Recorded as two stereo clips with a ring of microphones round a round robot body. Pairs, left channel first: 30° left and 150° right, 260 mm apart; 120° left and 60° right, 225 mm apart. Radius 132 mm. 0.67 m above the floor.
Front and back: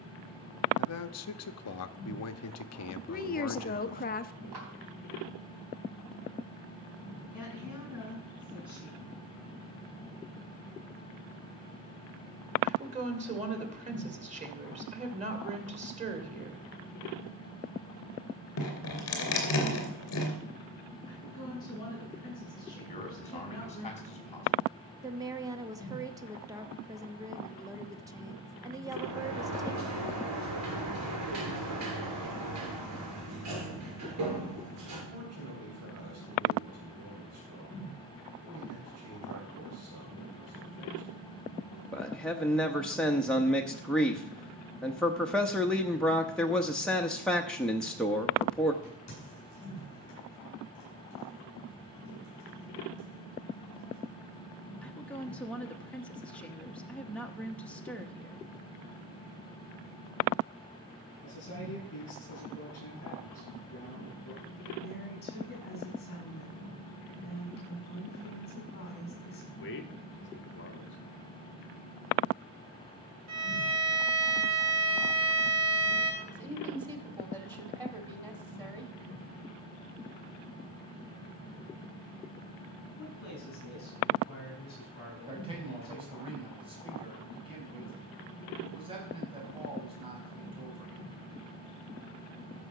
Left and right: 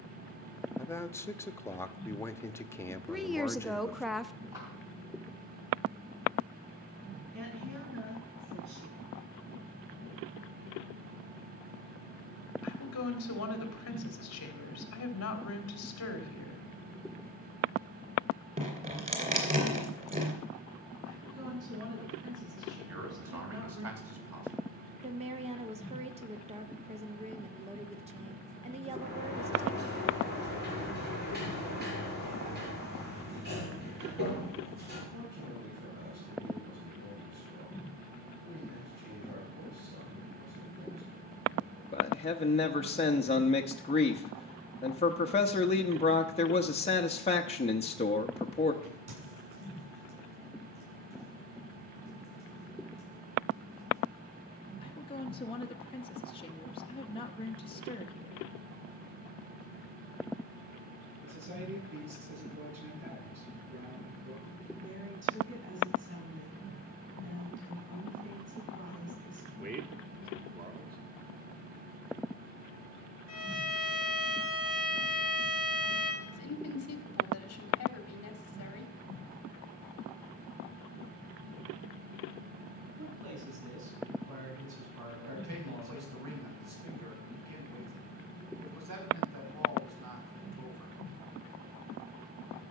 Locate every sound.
0.8 s a man speaking: 40° left, 0.8 m
3.1 s a woman speaking: 30° left, 0.6 m
4.5 s a clap: 140° right, 3.5 m
7.3 s a woman speaking: 65° right, 6.5 m
12.6 s a woman speaking: 145° left, 2 m
18.6 s dripping: 5° right, 3 m
21.1 s a woman speaking: 45° right, 8 m
22.9 s a man speaking: 35° right, 3.5 m
25.0 s a woman speaking: 85° right, 0.9 m
28.9 s a sliding door: 120° right, 5 m
35.1 s a man speaking: 115° right, 3.5 m
41.9 s a man speaking: 110° left, 0.8 m
48.8 s a crack: 35° right, 8.5 m
54.8 s a woman speaking: 105° left, 0.8 m
61.2 s a man speaking: 20° right, 9.5 m
64.8 s a woman speaking: 25° right, 6.5 m
69.6 s a man speaking: 15° right, 1.5 m
73.3 s a violin: straight behind, 3 m
76.2 s a woman speaking: 135° left, 1.8 m
83.0 s a man speaking: 25° right, 7 m
85.3 s a man speaking: 80° right, 5 m